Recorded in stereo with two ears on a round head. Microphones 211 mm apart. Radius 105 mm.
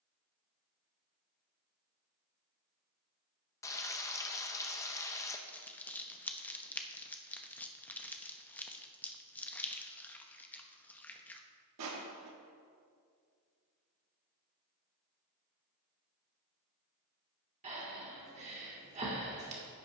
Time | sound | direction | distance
3.6 | frying | 15° left (ahead or behind) | 0.5 m
5.5 | crumpling | 5° left (ahead or behind) | 0.5 m
11.8 | crushing | 75° right (ahead or behind) | 1.1 m
17.6 | breathing | 30° right (ahead or behind) | 1.5 m